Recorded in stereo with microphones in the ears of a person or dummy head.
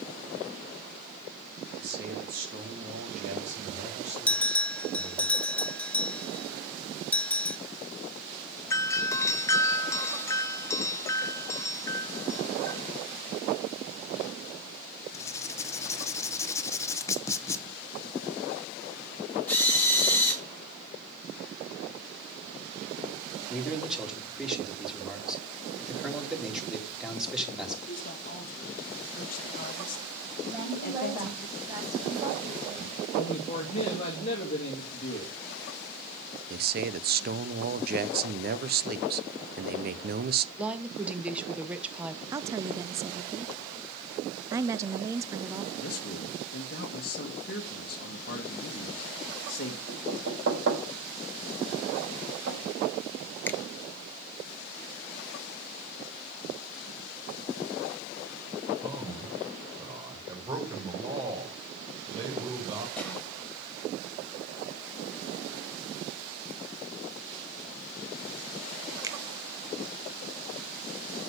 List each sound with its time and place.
1.7 s a man speaking: 55° right (ahead or behind), 2.5 m; by 5.3 s 30° right (ahead or behind), 4.5 m
4.3 s a bell: 5° left (ahead or behind), 0.7 m
8.7 s a doorbell: 10° left (ahead or behind), 0.7 m
15.1 s writing: 20° left (ahead or behind), 0.8 m
19.5 s a drill: 10° left (ahead or behind), 2 m
23.5 s a man speaking: 5° right (ahead or behind), 2.5 m
27.9 s a woman speaking: 45° left (ahead or behind), 1.5 m
30.5 s a woman speaking: 20° right (ahead or behind), 5 m
33.1 s a man speaking: 30° left (ahead or behind), 2.5 m
36.5 s a man speaking: 50° right (ahead or behind), 0.7 m
40.5 s a woman speaking: 5° right (ahead or behind), 1.1 m
42.3 s a woman speaking: 20° right (ahead or behind), 0.5 m
45.7 s a man speaking: 45° left (ahead or behind), 1.7 m
49.9 s knocking: 75° right (ahead or behind), 5 m
53.5 s a finger snap: 10° left (ahead or behind), 0.8 m
58.8 s a man speaking: 20° right (ahead or behind), 5 m
63.0 s a cough: 5° left (ahead or behind), 2.5 m
69.0 s a finger snap: 20° right (ahead or behind), 0.6 m